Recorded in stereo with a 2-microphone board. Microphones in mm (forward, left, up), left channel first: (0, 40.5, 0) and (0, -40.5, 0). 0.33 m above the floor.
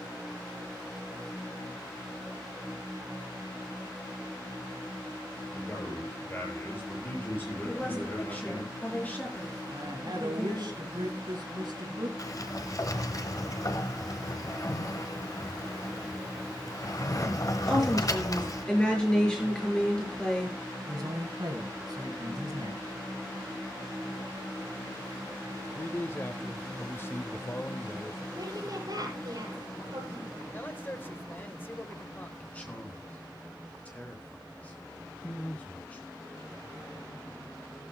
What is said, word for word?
That is the Regency. It was a picture of a shepherd. Uh, how the years the group was supposed to group. Oftentimes, imagination coming into play. There's only play, so it ends his night. Three days after, I received the following letter. When did you get back? Yeah. Now let's search these, man, and see what we can find. Charming. Terrifying. Who knows what?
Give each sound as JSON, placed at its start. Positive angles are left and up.
{"t": 5.5, "sound": "a man speaking", "side_deg": 25, "distance_m": 7.5}
{"t": 7.6, "sound": "a woman speaking", "side_deg": 20, "distance_m": 4.5}
{"t": 9.7, "sound": "a woman speaking", "side_deg": -65, "distance_m": 3.5}
{"t": 12.2, "sound": "a sliding door", "side_deg": 45, "distance_m": 1.1}
{"t": 17.6, "sound": "a woman speaking", "side_deg": 10, "distance_m": 6.0}
{"t": 20.9, "sound": "a man speaking", "side_deg": -65, "distance_m": 3.0}
{"t": 25.8, "sound": "a man speaking", "side_deg": 30, "distance_m": 0.9}
{"t": 28.4, "sound": "a woman speaking", "side_deg": -50, "distance_m": 7.5}
{"t": 30.5, "sound": "a man speaking", "side_deg": 25, "distance_m": 1.4}
{"t": 32.4, "sound": "a man speaking", "side_deg": 15, "distance_m": 3.5}